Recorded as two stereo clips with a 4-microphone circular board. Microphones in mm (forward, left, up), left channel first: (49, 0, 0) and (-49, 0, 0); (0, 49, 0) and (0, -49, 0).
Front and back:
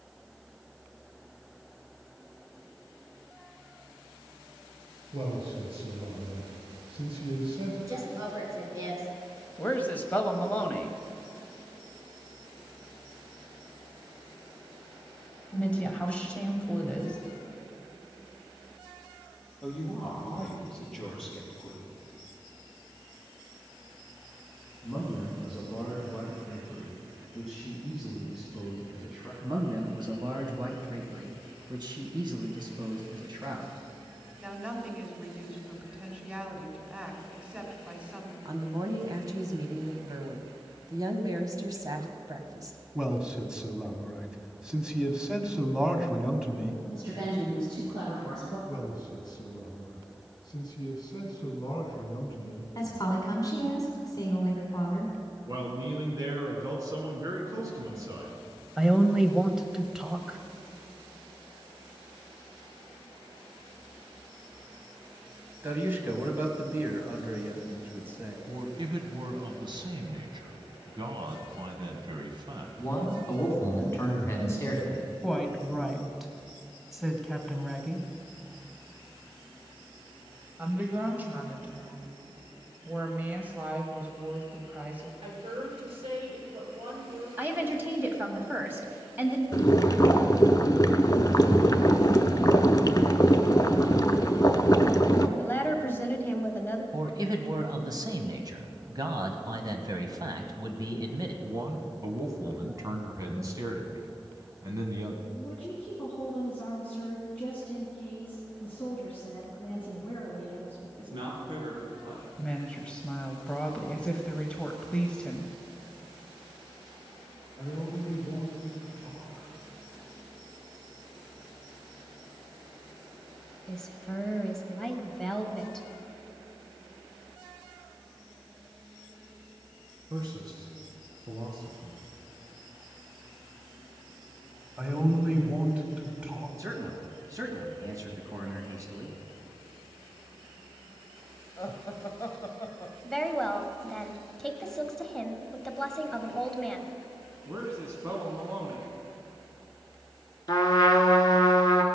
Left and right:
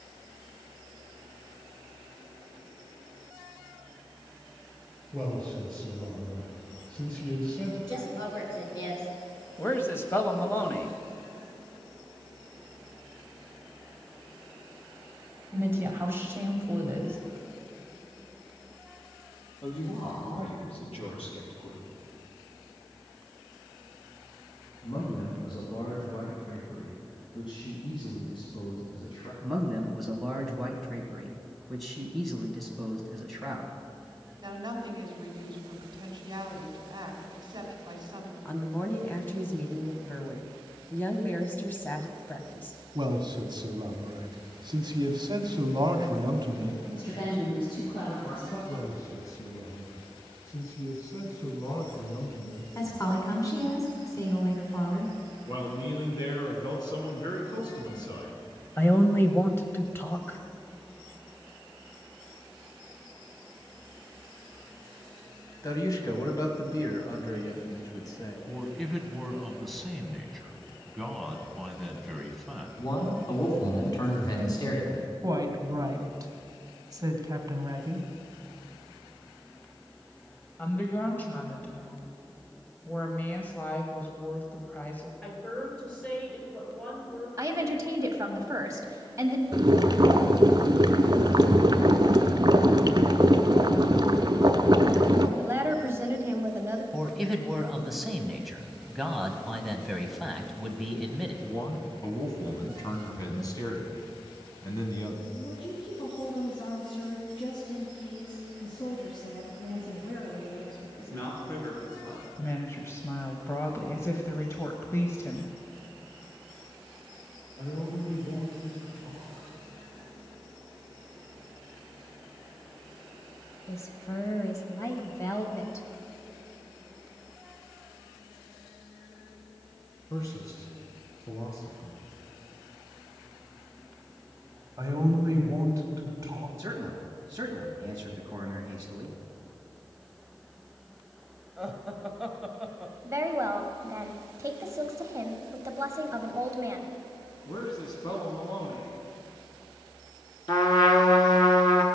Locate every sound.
5.1 s a man speaking: 165° left, 5 m
7.9 s a woman speaking: 130° left, 3 m
9.6 s a man speaking: 50° left, 1.0 m
15.5 s a woman speaking: 60° right, 1.7 m
19.6 s a woman speaking: 85° left, 5 m
24.8 s a man speaking: 95° left, 2.5 m
29.4 s a man speaking: straight behind, 2 m
34.4 s a woman speaking: 105° right, 2 m
38.5 s a woman speaking: 150° left, 1.4 m
43.0 s a man speaking: 100° right, 1.3 m
46.9 s a woman speaking: 130° left, 5 m
48.7 s a man speaking: 45° left, 3.5 m
52.8 s a woman speaking: 45° left, 1.9 m
55.5 s a man speaking: 130° left, 3.5 m
58.8 s a man speaking: 105° left, 1.0 m
65.6 s a man speaking: 120° left, 1.7 m
68.5 s a man speaking: straight behind, 1.7 m
72.8 s a man speaking: 55° left, 2 m
75.2 s a woman speaking: 95° right, 1.6 m
80.6 s a woman speaking: 135° left, 1.4 m
85.2 s a woman speaking: 165° left, 4.5 m
87.4 s a woman speaking: 125° right, 1.6 m
89.5 s boiling: 50° right, 0.7 m
95.4 s a woman speaking: 50° right, 1.0 m
96.9 s a man speaking: straight behind, 1.5 m
101.4 s a man speaking: 130° left, 1.9 m
105.3 s a woman speaking: 70° left, 2.5 m
111.0 s a man speaking: 150° left, 3.5 m
112.4 s a woman speaking: 70° left, 1.0 m
117.6 s a man speaking: 70° left, 5 m
123.7 s a woman speaking: 80° left, 1.4 m
130.1 s a man speaking: 140° left, 2.5 m
134.8 s a man speaking: 110° right, 1.9 m
136.6 s a man speaking: 145° right, 1.9 m
141.6 s laughter: 10° right, 1.5 m
143.0 s a woman speaking: 80° right, 1.2 m
147.4 s a man speaking: 120° left, 2 m
150.5 s a trumpet: 50° left, 1.4 m